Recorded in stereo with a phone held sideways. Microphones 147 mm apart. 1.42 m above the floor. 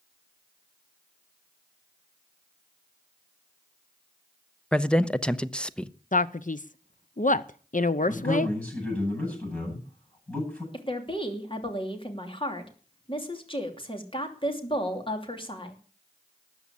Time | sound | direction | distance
4.7 | a man speaking | 5° left (ahead or behind) | 0.8 m
6.1 | a man speaking | 65° left (ahead or behind) | 0.6 m
8.0 | a man speaking | 10° left (ahead or behind) | 9.5 m
10.7 | a woman speaking | 35° left (ahead or behind) | 3 m